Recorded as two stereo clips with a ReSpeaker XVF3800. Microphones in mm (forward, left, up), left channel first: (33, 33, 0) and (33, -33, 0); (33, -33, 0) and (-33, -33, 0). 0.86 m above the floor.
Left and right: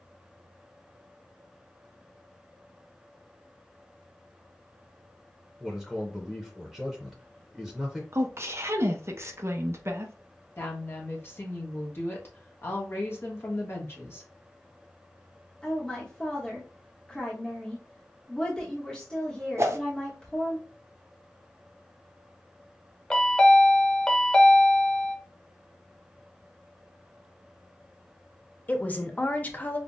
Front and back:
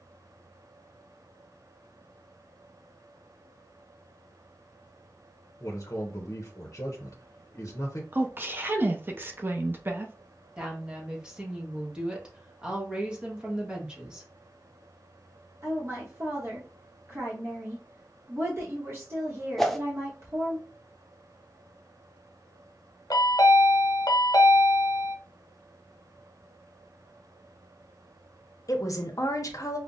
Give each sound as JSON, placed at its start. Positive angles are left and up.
{"t": 5.6, "sound": "a man speaking", "azimuth_deg": 0, "distance_m": 0.7}
{"t": 8.1, "sound": "a woman speaking", "azimuth_deg": -125, "distance_m": 0.6}
{"t": 10.6, "sound": "a woman speaking", "azimuth_deg": 110, "distance_m": 1.0}
{"t": 15.6, "sound": "a woman speaking", "azimuth_deg": 160, "distance_m": 0.9}
{"t": 19.6, "sound": "a whoosh", "azimuth_deg": -85, "distance_m": 0.5}
{"t": 23.1, "sound": "a chime", "azimuth_deg": 15, "distance_m": 0.7}
{"t": 28.7, "sound": "a woman speaking", "azimuth_deg": 25, "distance_m": 0.8}